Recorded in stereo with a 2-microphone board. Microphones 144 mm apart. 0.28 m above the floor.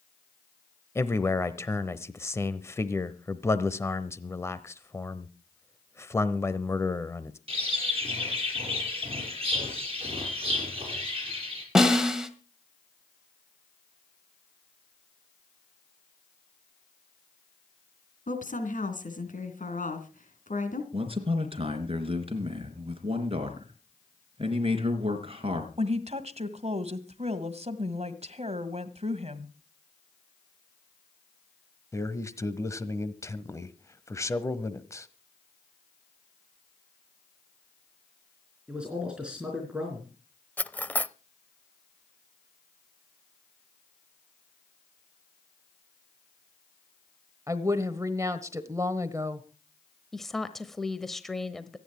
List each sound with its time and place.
0.9 s a man speaking: 20° left (ahead or behind), 0.9 m
7.5 s a bird: 40° right (ahead or behind), 6.5 m
11.8 s a snare drum: 5° right (ahead or behind), 1.7 m
18.3 s a woman speaking: 65° left (ahead or behind), 3 m
20.9 s a man speaking: 40° right (ahead or behind), 3.5 m
25.8 s a woman speaking: 45° right (ahead or behind), 1.7 m
31.9 s a man speaking: 20° left (ahead or behind), 1.3 m
38.7 s a man speaking: 5° right (ahead or behind), 4 m
40.6 s cutlery clinking: 10° left (ahead or behind), 0.6 m
47.5 s a woman speaking: 20° right (ahead or behind), 1.3 m
50.1 s a woman speaking: centre (ahead or behind), 0.9 m